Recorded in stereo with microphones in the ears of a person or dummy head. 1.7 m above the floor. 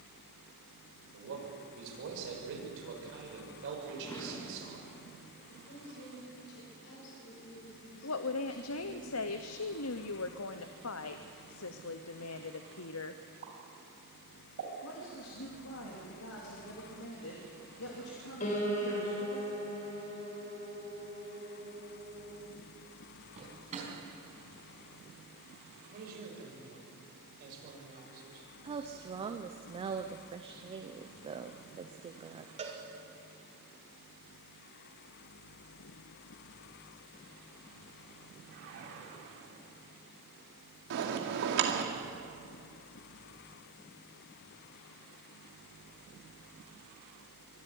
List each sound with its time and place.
1.1 s a man speaking: 65° right (ahead or behind), 7.5 m
4.0 s an explosion: 15° left (ahead or behind), 5 m
5.5 s a woman speaking: 70° left (ahead or behind), 6.5 m
8.0 s a woman speaking: 80° left, 0.8 m
13.4 s a pop: 65° right (ahead or behind), 4.5 m
14.8 s a man speaking: 80° left, 3 m
18.4 s a piano: 45° left (ahead or behind), 3.5 m
23.4 s a drawer: 35° right (ahead or behind), 5 m
25.9 s a man speaking: 50° right (ahead or behind), 6.5 m
28.6 s a woman speaking: 30° right (ahead or behind), 0.9 m
32.6 s a cowbell: 35° right (ahead or behind), 2.5 m
38.5 s a whoosh: 70° right (ahead or behind), 4 m
40.9 s a bell: 65° right (ahead or behind), 2 m